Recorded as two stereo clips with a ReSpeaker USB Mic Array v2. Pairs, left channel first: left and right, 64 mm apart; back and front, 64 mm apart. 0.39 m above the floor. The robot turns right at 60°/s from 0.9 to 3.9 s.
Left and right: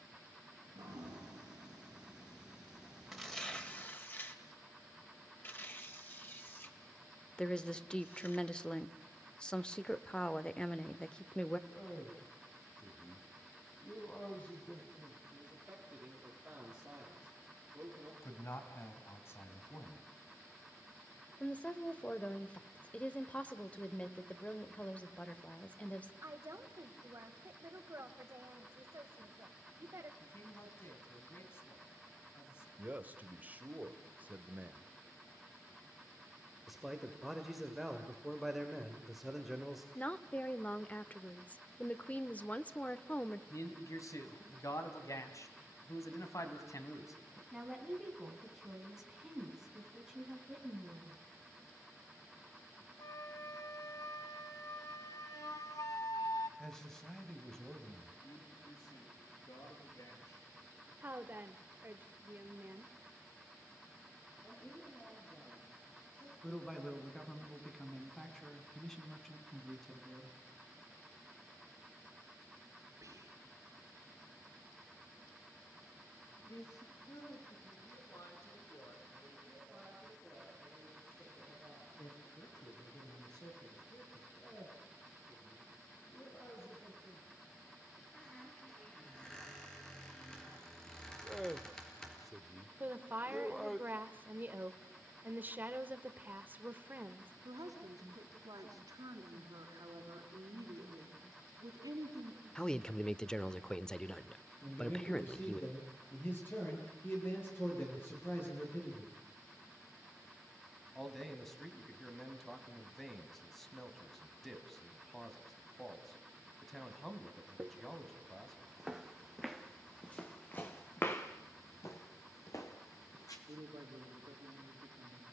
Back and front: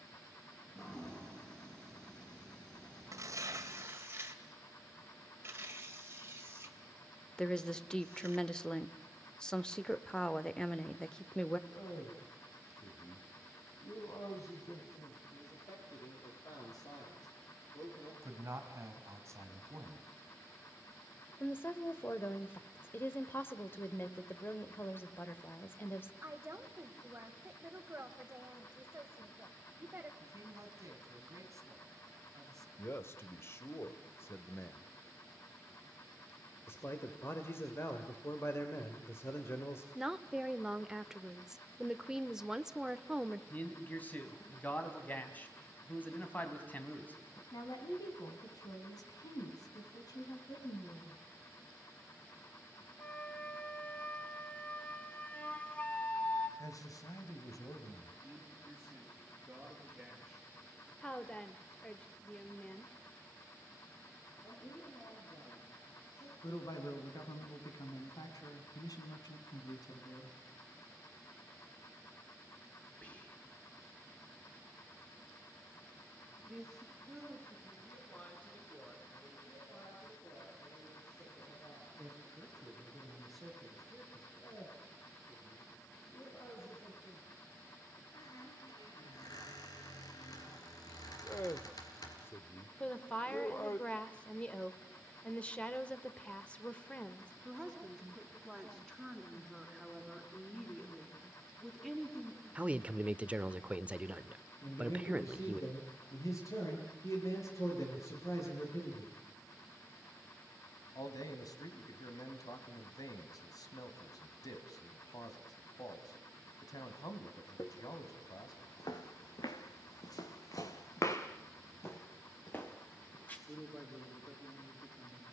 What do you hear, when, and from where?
0.7 s dripping: 95° right, 9.5 m; by 3.3 s 50° left, 9.5 m
3.1 s tearing paper: 5° right, 2 m; by 8.4 s 40° left, 2 m
7.4 s a woman speaking: 130° left, 0.8 m
11.7 s a man speaking: 155° left, 3 m
15.3 s a man speaking: 170° right, 8 m
18.2 s a man speaking: 40° left, 3 m
21.4 s a woman speaking: 145° left, 1.4 m
26.2 s a woman speaking: 65° right, 1.6 m
30.2 s a man speaking: 40° left, 3 m
32.8 s a man speaking: 145° right, 1.3 m
36.7 s a man speaking: straight behind, 1.8 m
40.0 s a woman speaking: 70° left, 0.8 m
43.5 s a man speaking: 115° left, 2.5 m
47.5 s a woman speaking: 175° right, 4 m
53.0 s a flute: 110° left, 1.4 m
56.6 s a man speaking: 170° left, 3 m
58.2 s a man speaking: 80° left, 7 m
61.0 s a woman speaking: 120° right, 1.1 m
64.4 s a woman speaking: 155° left, 7.5 m
66.4 s a man speaking: 170° left, 3.5 m
73.0 s whispering: 115° right, 3 m
76.4 s a woman speaking: 85° left, 8.5 m
77.8 s a man speaking: 110° left, 4.5 m
79.4 s a man speaking: 155° left, 7 m
82.0 s a man speaking: 90° left, 5 m
84.4 s a man speaking: 140° left, 5 m
88.1 s a squeak: 165° left, 4 m
91.2 s a man speaking: 175° left, 1.0 m
92.8 s a woman speaking: 125° right, 1.4 m
97.5 s a woman speaking: 95° right, 5 m
102.5 s a man speaking: 30° left, 0.8 m
104.6 s a man speaking: 145° left, 9 m
111.0 s a man speaking: 175° left, 2.5 m
117.6 s footsteps: 155° right, 2.5 m; by 123.4 s 115° left, 3 m
123.5 s a man speaking: 105° right, 5.5 m